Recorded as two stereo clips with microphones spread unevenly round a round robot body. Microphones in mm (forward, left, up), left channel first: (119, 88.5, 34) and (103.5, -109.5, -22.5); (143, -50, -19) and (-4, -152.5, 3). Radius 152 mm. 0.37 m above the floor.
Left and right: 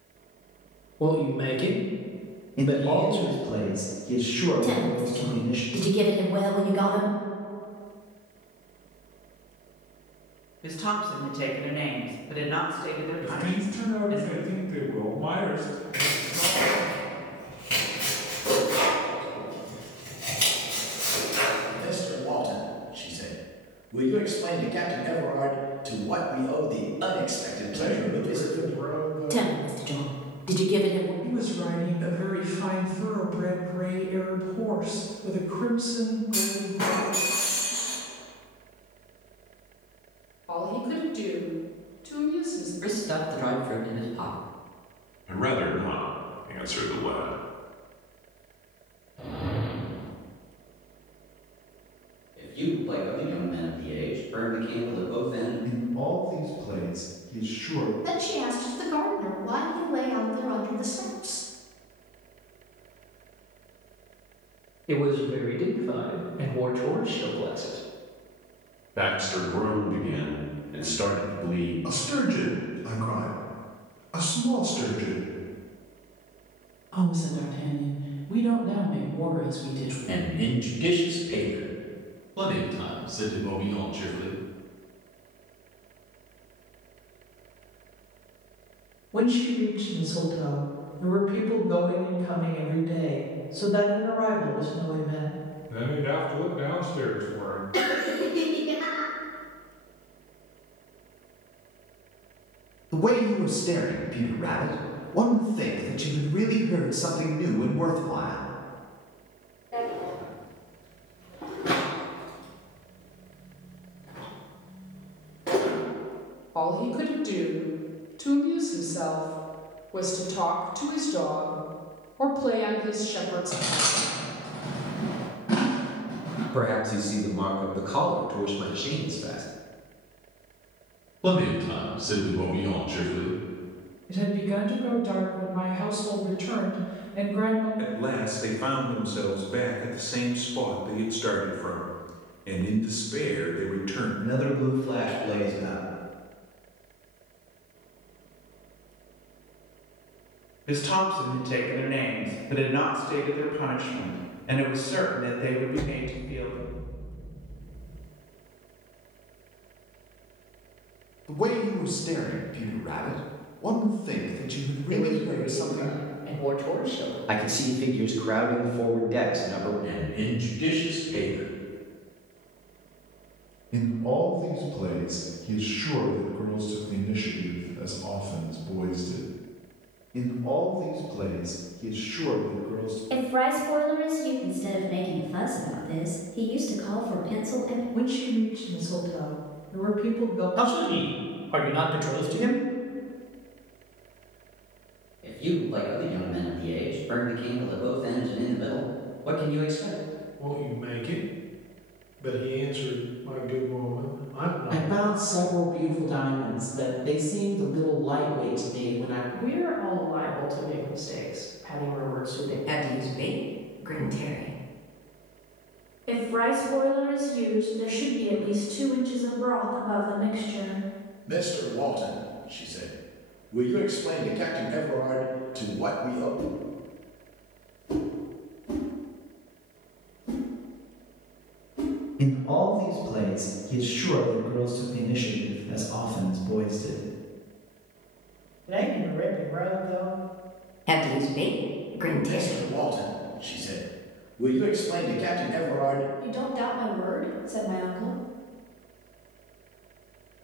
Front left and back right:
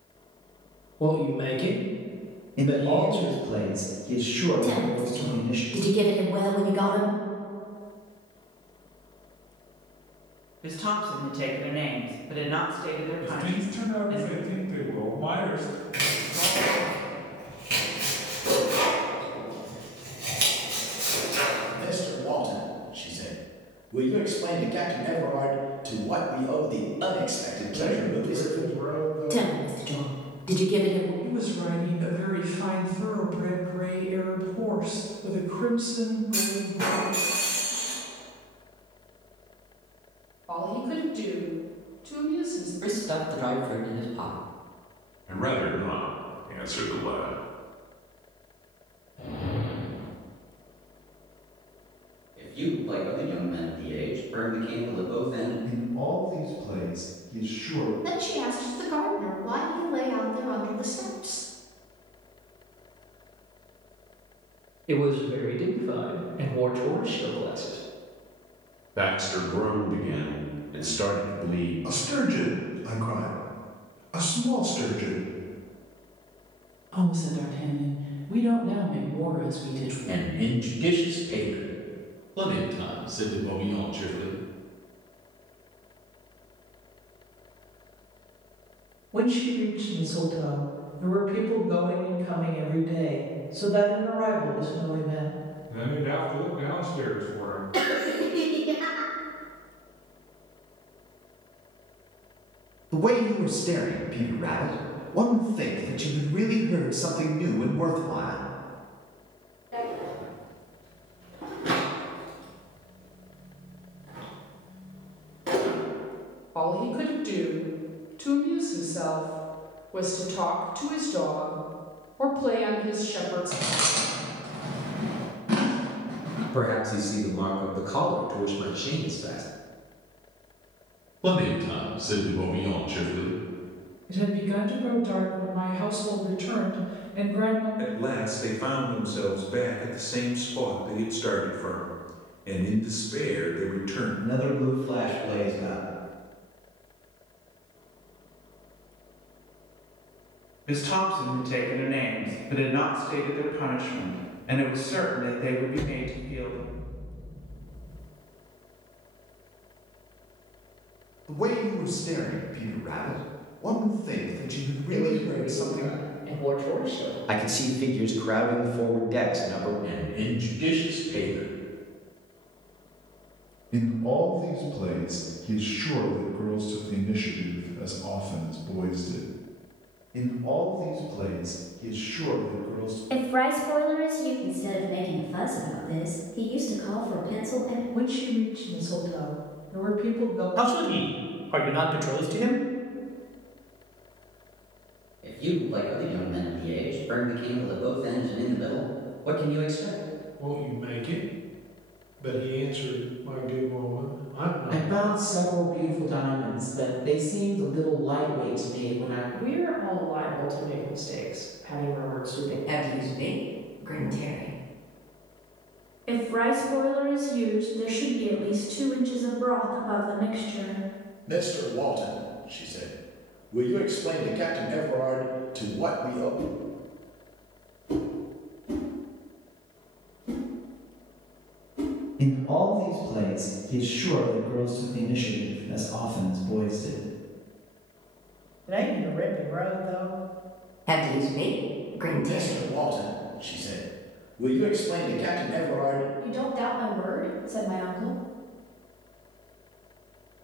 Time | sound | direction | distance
1.0 | a man speaking | 10° left | 1.0 m
2.6 | a man speaking | 175° right | 1.1 m
4.6 | a woman speaking | 70° right | 1.1 m
10.6 | a woman speaking | 170° left | 0.9 m
13.2 | a man speaking | 70° right | 1.7 m
15.9 | chopping | straight behind | 1.4 m
21.8 | a man speaking | 110° right | 1.8 m
27.7 | a man speaking | straight behind | 1.5 m
29.3 | a woman speaking | 20° right | 0.9 m
31.2 | a woman speaking | 110° right | 2.0 m
36.3 | a clunk | 155° left | 1.6 m
40.5 | a woman speaking | 115° left | 1.0 m
42.8 | a man speaking | 85° right | 1.8 m
45.3 | a man speaking | 65° left | 1.1 m
49.2 | a whoosh | 10° right | 0.6 m
52.4 | a man speaking | 155° left | 1.5 m
55.6 | a man speaking | 85° left | 1.5 m
58.0 | a woman speaking | 55° right | 1.6 m
64.9 | a man speaking | 135° right | 0.9 m
69.0 | a man speaking | 90° right | 1.0 m
71.8 | a man speaking | straight behind | 1.3 m
76.9 | a woman speaking | 175° left | 1.2 m
80.1 | a man speaking | 135° left | 0.9 m
82.4 | a man speaking | 105° right | 1.8 m
89.1 | a woman speaking | 170° left | 1.5 m
95.7 | a man speaking | 65° left | 1.2 m
97.7 | laughter | 175° left | 0.8 m
102.9 | a man speaking | 175° left | 0.8 m
109.7 | a drawer | 170° left | 1.1 m
116.5 | a woman speaking | straight ahead | 0.8 m
123.5 | chewing | 170° left | 0.6 m
126.5 | a man speaking | 25° right | 1.6 m
131.2 | a man speaking | 65° right | 1.3 m
134.1 | a woman speaking | 165° right | 1.5 m
137.8 | a man speaking | 15° right | 1.1 m
144.2 | a man speaking | 35° left | 1.7 m
150.7 | a woman speaking | 45° left | 1.2 m
155.8 | an explosion | 20° right | 1.5 m
161.3 | a man speaking | 10° left | 0.8 m
164.9 | a man speaking | 35° left | 1.2 m
167.3 | a man speaking | 45° right | 1.0 m
169.8 | a man speaking | 145° left | 1.2 m
173.7 | a man speaking | 60° right | 1.6 m
180.1 | a man speaking | 135° right | 1.8 m
183.1 | a woman speaking | 45° right | 1.5 m
184.4 | a woman speaking | 25° right | 1.7 m
187.9 | a woman speaking | 145° left | 1.7 m
190.6 | a man speaking | 70° right | 1.0 m
195.2 | a man speaking | 150° right | 1.3 m
200.4 | a man speaking | 120° right | 1.1 m
204.7 | a woman speaking | 165° left | 1.9 m
209.3 | a woman speaking | 140° right | 1.3 m
212.7 | a woman speaking | 75° left | 1.3 m
216.1 | a woman speaking | 55° right | 1.5 m
221.3 | a man speaking | 110° right | 1.7 m
226.4 | a whoosh | 170° left | 1.1 m
232.2 | a man speaking | 45° left | 1.6 m
238.7 | a man speaking | 65° right | 1.3 m
240.9 | a woman speaking | 45° left | 0.8 m
242.2 | a man speaking | 145° right | 1.9 m
246.2 | a woman speaking | 135° left | 1.0 m